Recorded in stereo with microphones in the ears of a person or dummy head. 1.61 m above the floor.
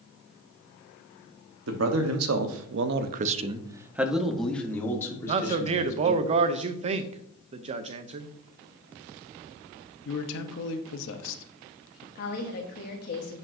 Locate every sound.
1.7 s a man speaking: 80° right, 1.1 m; by 6.3 s 30° left (ahead or behind), 2 m
5.3 s a man speaking: 40° right (ahead or behind), 0.6 m
10.1 s a man speaking: 80° left, 0.9 m
12.2 s a woman speaking: 50° left (ahead or behind), 1.2 m